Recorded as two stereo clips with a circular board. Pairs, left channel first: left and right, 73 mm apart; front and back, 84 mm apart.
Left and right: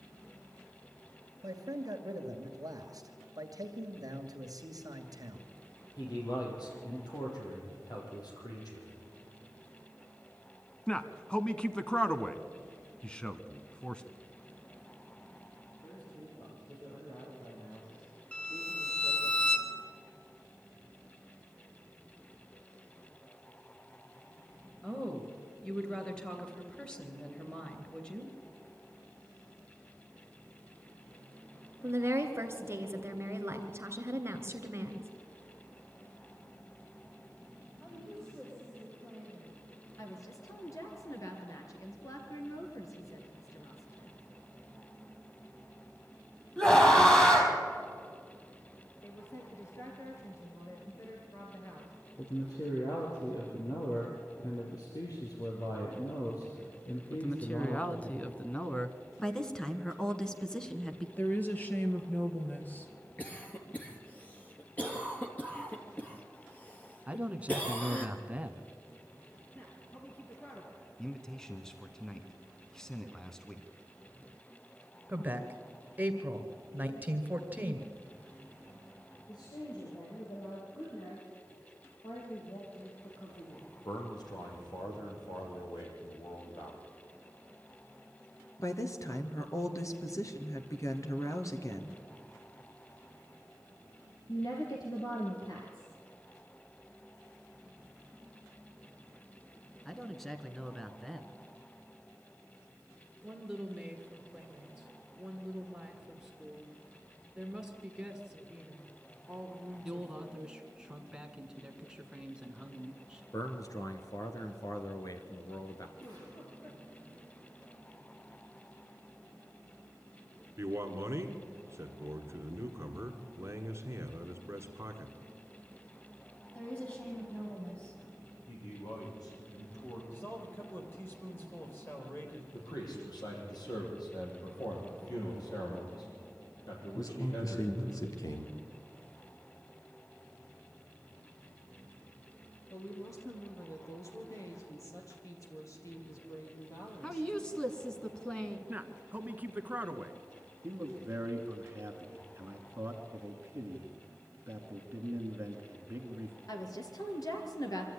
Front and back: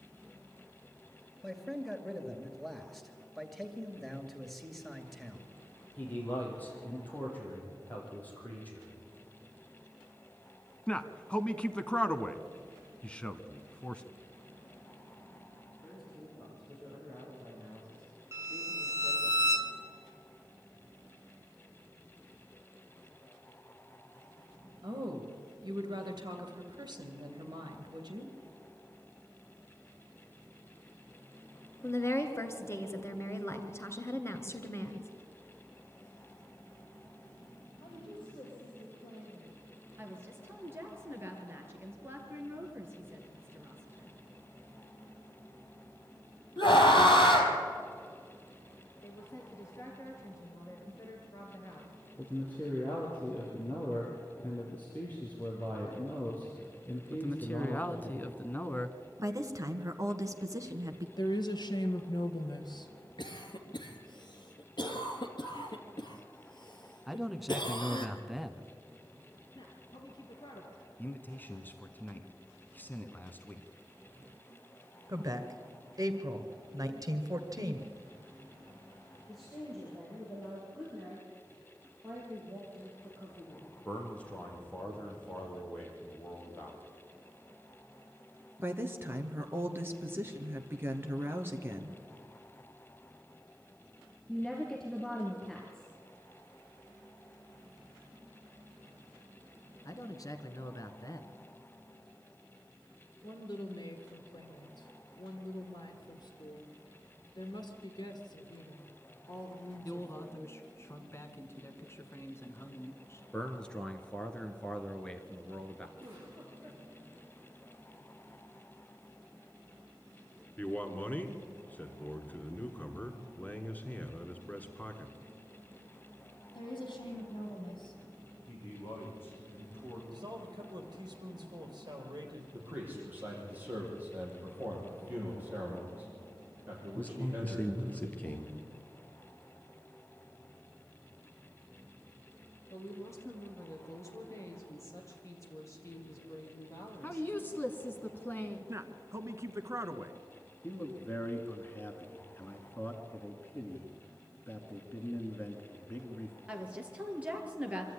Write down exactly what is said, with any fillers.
My friend got rid of them at last by taking them down to a seaside town. He delights in torturing helpless creatures. Now, help me keep the crowd away. He shoved me, forced me. Oh, you would rather talk of her person than her mind, would you? From the very first days of their married life, Natasha had announced her demands. I was just telling Jackson about the match against Blackburn Rovers, he said to Mister Rossiter. They were sent to distract our attention while their Confederates robbed the house. But the materiality of the knower and of the species whereby it knows. The materiality of the knower. By this time, her old disposition had become. There is a shame of nobleness. I don't exactly know about that. The invitation is for tonight. He sent it last week. Quebec, April nineteen fourteen. The stranger had given us good night. Hardly walking for company. Byrne was drawing farther and farther away from the world about. By this time, her old disposition had begun to rouse again. You never get to the bottom of cats. I don't exactly know about that. One little maid from Clement, one little lad from school. There must be guests at dinner. All the old authors shrunk back into their picture frames and hung in. Byrne was drawing farther and farther away from the world about. Do you want money? Said Borg to the newcomer, laying his hand on his breast pocket. There is a shame of nobleness. He delights in torture. Dissolve a couple of teaspoons full of salerated. The priest recited the service and performed the funeral ceremonies. After which he entered as it came. But we must remember that those were days when such feats were esteemed as brave and valiant. How useless is the plane? Now, help me keep the crowd away. He was very unhappy, and I thought of a pity that they didn't invent a big reef. I was just telling Jackson about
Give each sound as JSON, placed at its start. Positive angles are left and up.
{"t": 1.4, "sound": "a man speaking", "azimuth_deg": -90, "distance_m": 2.5}
{"t": 6.0, "sound": "a man speaking", "azimuth_deg": 70, "distance_m": 6.0}
{"t": 10.9, "sound": "a man speaking", "azimuth_deg": 45, "distance_m": 1.0}
{"t": 15.7, "sound": "a man speaking", "azimuth_deg": 85, "distance_m": 9.0}
{"t": 18.3, "sound": "a violin", "azimuth_deg": 155, "distance_m": 1.9}
{"t": 24.8, "sound": "a woman speaking", "azimuth_deg": 165, "distance_m": 3.0}
{"t": 31.8, "sound": "a woman speaking", "azimuth_deg": -50, "distance_m": 2.0}
{"t": 37.8, "sound": "a woman speaking", "azimuth_deg": 20, "distance_m": 4.5}
{"t": 40.0, "sound": "a woman speaking", "azimuth_deg": 120, "distance_m": 3.0}
{"t": 46.6, "sound": "a scream", "azimuth_deg": 15, "distance_m": 4.5}
{"t": 49.0, "sound": "a woman speaking", "azimuth_deg": 50, "distance_m": 3.0}
{"t": 52.2, "sound": "a man speaking", "azimuth_deg": 65, "distance_m": 3.0}
{"t": 57.1, "sound": "a man speaking", "azimuth_deg": 40, "distance_m": 1.2}
{"t": 59.2, "sound": "a woman speaking", "azimuth_deg": 165, "distance_m": 1.5}
{"t": 61.2, "sound": "a woman speaking", "azimuth_deg": 25, "distance_m": 2.5}
{"t": 63.2, "sound": "a cough", "azimuth_deg": 25, "distance_m": 3.0}
{"t": 67.1, "sound": "a man speaking", "azimuth_deg": -90, "distance_m": 1.0}
{"t": 69.5, "sound": "a man speaking", "azimuth_deg": 30, "distance_m": 3.0}
{"t": 71.0, "sound": "a man speaking", "azimuth_deg": 20, "distance_m": 1.3}
{"t": 75.1, "sound": "a woman speaking", "azimuth_deg": -145, "distance_m": 2.0}
{"t": 79.3, "sound": "a woman speaking", "azimuth_deg": 90, "distance_m": 5.0}
{"t": 83.8, "sound": "a man speaking", "azimuth_deg": 75, "distance_m": 5.0}
{"t": 88.6, "sound": "a woman speaking", "azimuth_deg": 120, "distance_m": 1.9}
{"t": 94.3, "sound": "a woman speaking", "azimuth_deg": 85, "distance_m": 2.5}
{"t": 99.8, "sound": "a man speaking", "azimuth_deg": 5, "distance_m": 1.5}
{"t": 103.2, "sound": "a woman speaking", "azimuth_deg": -5, "distance_m": 2.5}
{"t": 109.8, "sound": "a man speaking", "azimuth_deg": -20, "distance_m": 1.7}
{"t": 113.3, "sound": "a man speaking", "azimuth_deg": 75, "distance_m": 1.9}
{"t": 116.0, "sound": "a giggle", "azimuth_deg": 115, "distance_m": 9.0}
{"t": 120.6, "sound": "a man speaking", "azimuth_deg": -60, "distance_m": 2.0}
{"t": 126.5, "sound": "a woman speaking", "azimuth_deg": 25, "distance_m": 6.0}
{"t": 128.5, "sound": "a man speaking", "azimuth_deg": 65, "distance_m": 7.0}
{"t": 130.1, "sound": "a man speaking", "azimuth_deg": 145, "distance_m": 4.0}
{"t": 132.5, "sound": "a man speaking", "azimuth_deg": 110, "distance_m": 6.5}
{"t": 136.9, "sound": "a man speaking", "azimuth_deg": 70, "distance_m": 2.5}
{"t": 142.7, "sound": "a woman speaking", "azimuth_deg": 55, "distance_m": 3.5}
{"t": 147.0, "sound": "a woman speaking", "azimuth_deg": 30, "distance_m": 1.4}
{"t": 148.7, "sound": "a man speaking", "azimuth_deg": -140, "distance_m": 1.4}
{"t": 150.6, "sound": "a man speaking", "azimuth_deg": -55, "distance_m": 1.8}
{"t": 156.5, "sound": "a woman speaking", "azimuth_deg": 105, "distance_m": 3.0}